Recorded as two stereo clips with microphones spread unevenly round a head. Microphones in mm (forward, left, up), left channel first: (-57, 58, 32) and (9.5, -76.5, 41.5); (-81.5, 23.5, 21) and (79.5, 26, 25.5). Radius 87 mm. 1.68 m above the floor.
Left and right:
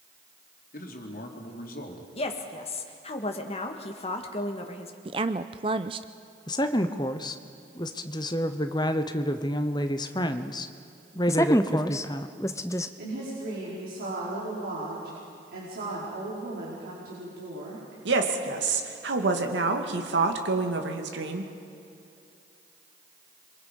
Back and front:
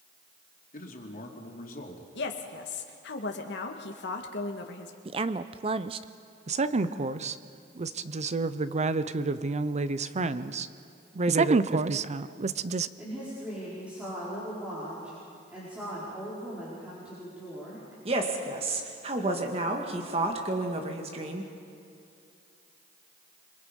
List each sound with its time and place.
0.7 s a man speaking: 145° left, 3 m
2.1 s a woman speaking: 165° left, 1.6 m
5.0 s a woman speaking: 30° right, 0.5 m
6.5 s a woman speaking: 50° left, 0.9 m
11.3 s a woman speaking: 40° left, 0.6 m
13.0 s a woman speaking: 80° right, 4.5 m
18.1 s a woman speaking: 60° right, 2 m